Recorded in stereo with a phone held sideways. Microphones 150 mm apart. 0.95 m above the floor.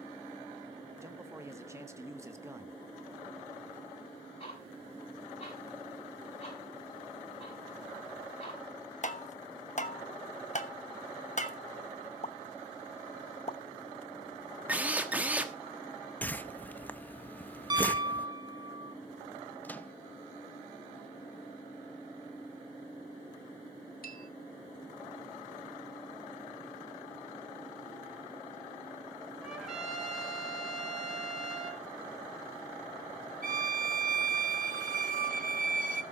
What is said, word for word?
Jump before he has a chance to use his gun.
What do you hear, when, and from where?
1.0 s a man speaking: 20° right (ahead or behind), 1.4 m
4.4 s ticking: 40° left (ahead or behind), 6 m
9.0 s tapping: 55° left (ahead or behind), 1.2 m
12.2 s a pop: 45° left (ahead or behind), 0.5 m
14.7 s a drill: 10° right (ahead or behind), 1.3 m
16.2 s a whoosh: 10° left (ahead or behind), 0.6 m
17.7 s a piano: 30° right (ahead or behind), 0.9 m
19.6 s a microwave: 10° left (ahead or behind), 0.7 m
24.0 s a bell: 75° left (ahead or behind), 2 m
29.4 s a trumpet: centre (ahead or behind), 3 m
33.4 s a violin: 65° right (ahead or behind), 1.5 m